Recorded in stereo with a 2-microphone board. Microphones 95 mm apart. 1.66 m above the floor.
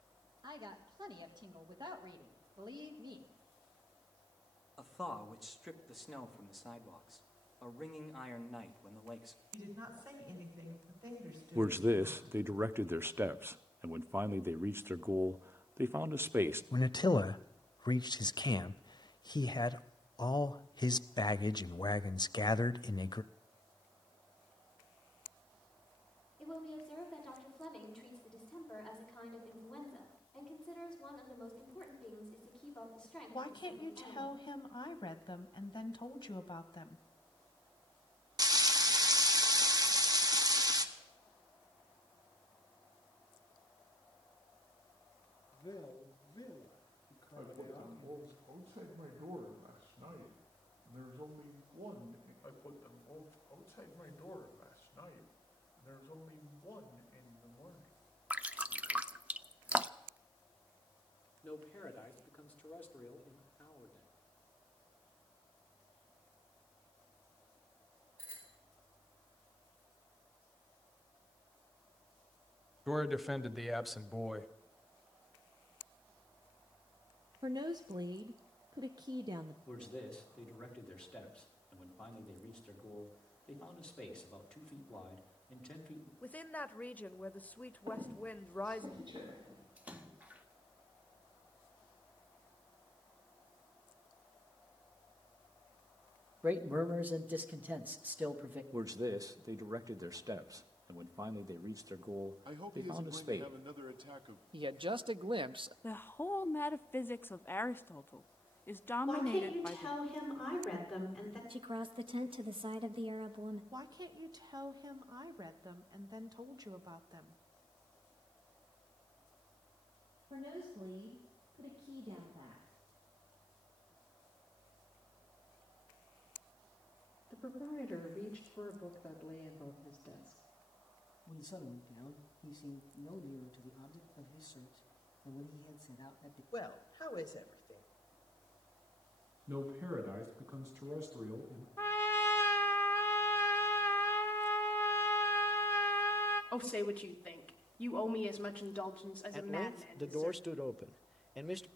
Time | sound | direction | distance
0.4 | a woman speaking | 50° right (ahead or behind) | 2.5 m
4.8 | a man speaking | centre (ahead or behind) | 1.9 m
9.5 | a woman speaking | 45° right (ahead or behind) | 8 m
11.6 | a man speaking | 25° right (ahead or behind) | 0.6 m
16.7 | a man speaking | 50° left (ahead or behind) | 0.6 m
26.4 | a woman speaking | 5° left (ahead or behind) | 7.5 m
33.3 | a woman speaking | 50° left (ahead or behind) | 1.4 m
38.4 | frying | 45° right (ahead or behind) | 1.1 m
45.5 | a man speaking | 45° left (ahead or behind) | 4 m
47.4 | a man speaking | 90° right | 2.5 m
52.4 | a man speaking | 30° left (ahead or behind) | 3.5 m
58.3 | dripping | 15° right (ahead or behind) | 0.5 m
61.4 | a man speaking | 15° left (ahead or behind) | 2.5 m
68.2 | a bicycle bell | 25° right (ahead or behind) | 6.5 m
72.9 | a man speaking | centre (ahead or behind) | 0.9 m
77.4 | a woman speaking | 45° right (ahead or behind) | 0.8 m
79.7 | a man speaking | 10° left (ahead or behind) | 3.5 m
86.2 | a woman speaking | 15° left (ahead or behind) | 0.6 m
87.9 | a squeak | 55° right (ahead or behind) | 6.5 m
89.8 | a splash | 15° right (ahead or behind) | 1.3 m
96.4 | a man speaking | 20° right (ahead or behind) | 1.5 m
98.7 | a man speaking | 40° right (ahead or behind) | 1.1 m
102.5 | a man speaking | 60° right (ahead or behind) | 1.1 m
104.5 | a man speaking | 65° right (ahead or behind) | 0.6 m
105.8 | a woman speaking | 20° left (ahead or behind) | 0.5 m
109.1 | a woman speaking | 10° left (ahead or behind) | 9 m
111.5 | a woman speaking | 70° right (ahead or behind) | 1.5 m
113.7 | a woman speaking | 45° right (ahead or behind) | 1.3 m
120.3 | a woman speaking | 75° right (ahead or behind) | 3.5 m
127.3 | a woman speaking | 15° left (ahead or behind) | 2 m
131.3 | a man speaking | 45° left (ahead or behind) | 2 m
136.5 | a woman speaking | 45° left (ahead or behind) | 1.7 m
139.5 | a man speaking | 30° right (ahead or behind) | 2.5 m
141.8 | a trumpet | 25° left (ahead or behind) | 1.1 m
146.5 | a woman speaking | 15° left (ahead or behind) | 2 m
149.3 | a man speaking | centre (ahead or behind) | 0.7 m